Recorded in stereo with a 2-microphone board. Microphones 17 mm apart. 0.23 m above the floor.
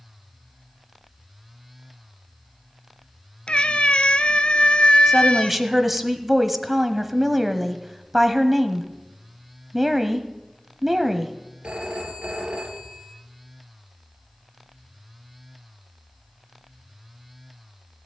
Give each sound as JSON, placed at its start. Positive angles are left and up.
{"t": 3.5, "sound": "a cat meowing", "side_deg": 75, "distance_m": 0.6}
{"t": 5.1, "sound": "a woman speaking", "side_deg": -10, "distance_m": 1.1}
{"t": 11.6, "sound": "a phone ringing", "side_deg": -70, "distance_m": 3.0}